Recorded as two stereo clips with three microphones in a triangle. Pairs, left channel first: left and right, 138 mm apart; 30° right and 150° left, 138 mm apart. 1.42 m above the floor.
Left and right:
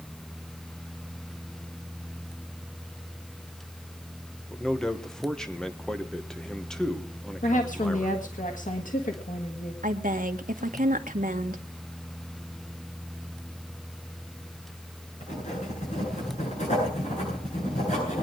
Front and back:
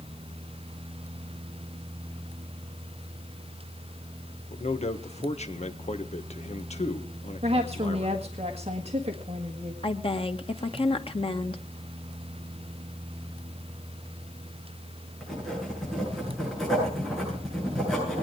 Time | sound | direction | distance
4.5 | a man speaking | 5° left | 1.5 m
7.4 | a woman speaking | 110° left | 1.8 m
9.8 | a woman speaking | 80° right | 1.5 m
15.2 | writing | 60° left | 9 m